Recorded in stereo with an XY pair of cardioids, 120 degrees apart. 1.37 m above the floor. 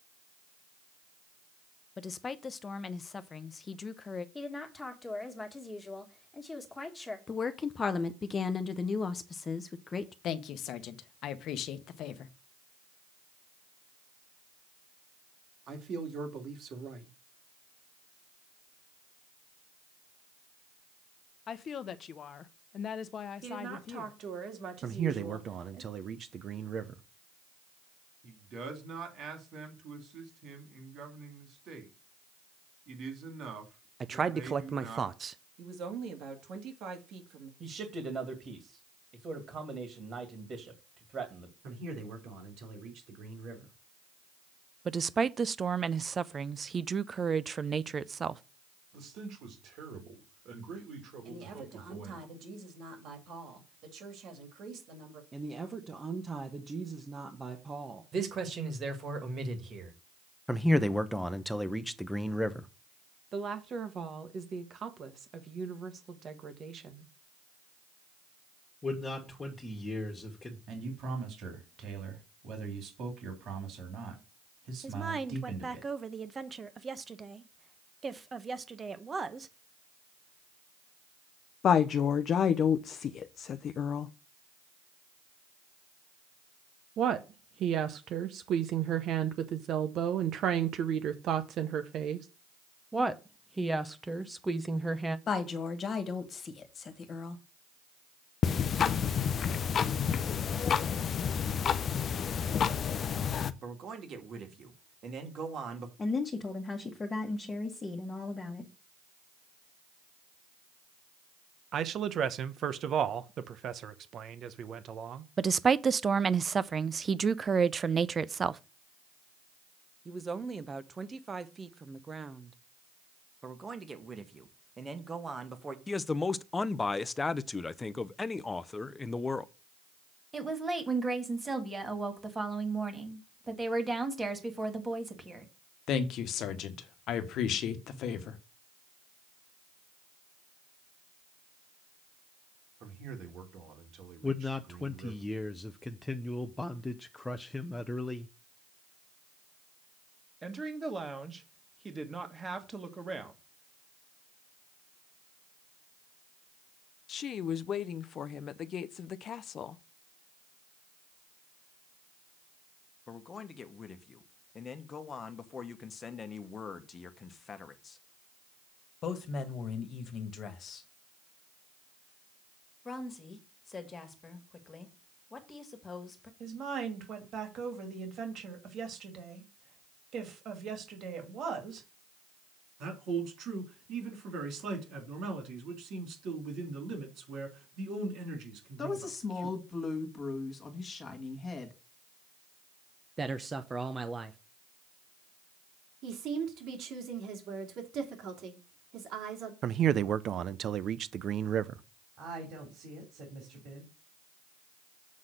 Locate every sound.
2.0 s a woman speaking: 30° left, 0.8 m
4.3 s a woman speaking: 15° left, 1.9 m
7.3 s a woman speaking: 35° left, 0.6 m
10.2 s a woman speaking: 65° left, 0.9 m
15.7 s a man speaking: 50° right, 2 m
21.5 s a woman speaking: 45° left, 0.8 m
23.4 s a woman speaking: 55° right, 2 m
24.8 s a man speaking: 45° right, 0.8 m
28.2 s a man speaking: 55° right, 2.5 m
34.0 s a man speaking: 35° right, 0.7 m
35.6 s a woman speaking: 70° right, 2 m
37.6 s a man speaking: 45° right, 2 m
41.6 s a man speaking: 70° right, 3.5 m
44.9 s a woman speaking: 30° right, 0.5 m
48.9 s a man speaking: 70° right, 2.5 m
51.2 s a woman speaking: 65° right, 2.5 m
55.3 s a woman speaking: 25° right, 1.1 m
58.1 s a man speaking: 45° right, 2 m
60.5 s a man speaking: 5° left, 0.8 m
63.3 s a woman speaking: 40° right, 1.4 m
68.8 s a man speaking: 25° left, 1.8 m
70.7 s a man speaking: 60° right, 2.5 m
74.8 s a woman speaking: 25° right, 1.0 m
81.6 s a woman speaking: 50° left, 0.5 m
87.0 s a woman speaking: 60° right, 0.8 m
92.9 s a woman speaking: 10° right, 0.8 m
95.3 s a woman speaking: 40° left, 1.7 m
98.4 s ticking: 50° left, 0.5 m
103.6 s a man speaking: 50° right, 2 m
106.0 s a woman speaking: 25° left, 1.4 m
111.7 s a man speaking: 50° right, 0.8 m
115.4 s a woman speaking: 30° right, 0.5 m
120.0 s a woman speaking: 25° right, 0.9 m
123.4 s a man speaking: 25° right, 1.4 m
125.9 s a man speaking: 20° left, 0.6 m
130.3 s a woman speaking: 15° right, 1.9 m
135.9 s a woman speaking: 70° left, 1.2 m
142.8 s a man speaking: 65° right, 2.5 m
144.2 s a man speaking: 15° left, 0.6 m
150.4 s a woman speaking: 20° right, 1.5 m
157.1 s a woman speaking: 50° left, 0.5 m
163.1 s a man speaking: 35° left, 1.1 m
169.0 s a man speaking: 50° left, 1.5 m
172.8 s a woman speaking: 30° left, 1.9 m
176.4 s a woman speaking: 55° right, 2.5 m
182.8 s a man speaking: 70° right, 3.5 m
188.8 s a woman speaking: 35° left, 1.9 m
193.2 s a man speaking: 20° right, 0.7 m
196.0 s a woman speaking: 70° right, 2.5 m
199.6 s a man speaking: 50° right, 0.6 m
202.2 s a woman speaking: 70° right, 3 m